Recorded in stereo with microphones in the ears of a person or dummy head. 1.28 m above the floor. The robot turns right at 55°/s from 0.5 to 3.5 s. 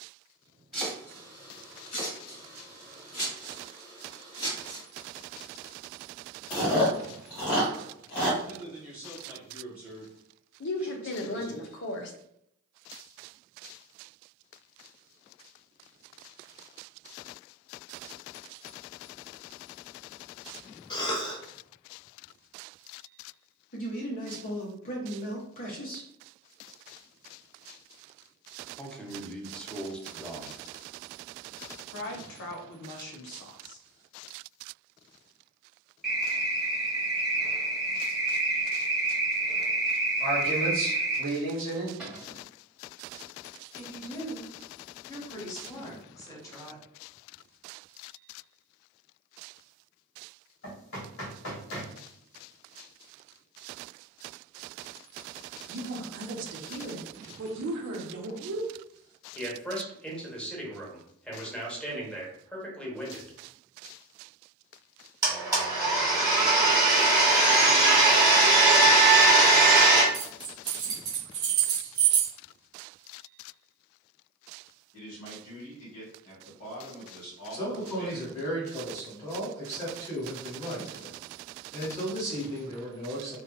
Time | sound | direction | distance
0.7 | chopping | centre (ahead or behind) | 1.6 m
6.5 | chewing | 35° left (ahead or behind) | 1.2 m
8.4 | a man speaking | 5° left (ahead or behind) | 0.9 m
10.6 | a woman speaking | 65° left (ahead or behind) | 0.5 m
20.9 | a cough | 25° left (ahead or behind) | 0.7 m
23.7 | a man speaking | 45° left (ahead or behind) | 0.8 m
28.8 | a man speaking | 5° left (ahead or behind) | 0.6 m
31.9 | a woman speaking | 60° left (ahead or behind) | 0.6 m
36.0 | an alarm | 5° left (ahead or behind) | 0.9 m
40.2 | a man speaking | 60° right (ahead or behind) | 1.0 m
42.0 | a cupboard door | 5° right (ahead or behind) | 1.5 m
43.8 | a woman speaking | 25° left (ahead or behind) | 1.0 m
50.6 | knocking | 60° left (ahead or behind) | 1.2 m
55.7 | a woman speaking | 75° right (ahead or behind) | 0.8 m
59.4 | a man speaking | 10° left (ahead or behind) | 0.9 m
65.2 | a blender | 20° right (ahead or behind) | 1.3 m
70.1 | keys jangling | 25° right (ahead or behind) | 0.7 m
74.9 | a man speaking | 40° left (ahead or behind) | 1.3 m
77.5 | a man speaking | 15° left (ahead or behind) | 1.4 m